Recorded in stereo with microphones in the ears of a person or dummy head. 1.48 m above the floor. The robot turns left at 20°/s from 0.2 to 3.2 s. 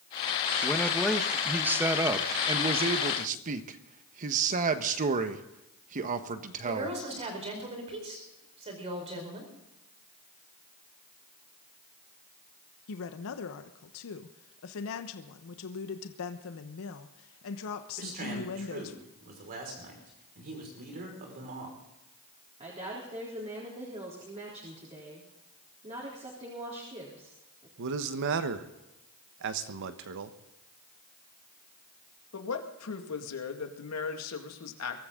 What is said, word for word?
When at length he sat up and was able to speak, his sad story he offered to tell. The girls must have a gentleman apiece, said the old gentleman. He read another article, too, a financial one, which alluded to Bentham and Mill, and dropped some innuendos. Was the last night, and he was leader of them all. I doubt if there's a man in the hills can match him today, not excepting Wash Gibbs. What is the matter? Asked the Mud Turtle. But what proof was there that the marriage service was actually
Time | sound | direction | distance
0.6 | a man speaking | 10° left | 1.4 m
6.7 | a woman speaking | 30° right (ahead or behind) | 4.5 m
12.9 | a woman speaking | 75° left (ahead or behind) | 1.1 m
18.0 | a man speaking | 45° right (ahead or behind) | 5.5 m
22.6 | a woman speaking | 35° right (ahead or behind) | 3.5 m
27.8 | a man speaking | 60° right (ahead or behind) | 1.3 m
32.3 | a woman speaking | 80° left | 2.5 m